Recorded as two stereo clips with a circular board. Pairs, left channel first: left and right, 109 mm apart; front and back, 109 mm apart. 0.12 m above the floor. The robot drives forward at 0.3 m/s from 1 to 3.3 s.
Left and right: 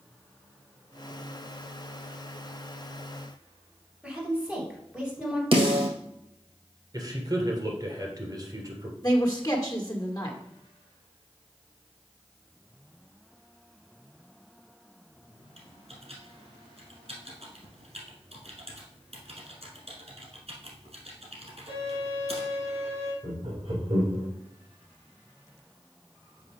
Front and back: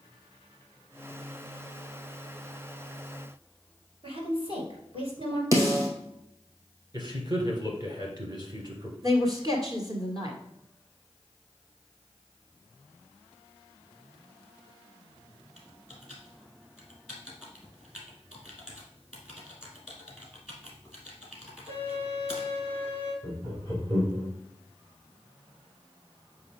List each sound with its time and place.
4.0 s a woman speaking: 170° right, 2.5 m
5.5 s a snare drum: 120° right, 2.5 m
6.9 s a man speaking: 140° right, 1.9 m
9.0 s a man speaking: 135° left, 1.8 m
15.6 s typing on a keyboard: 95° right, 2 m
21.7 s a violin: 105° right, 2.5 m
23.2 s laughter: 125° right, 4 m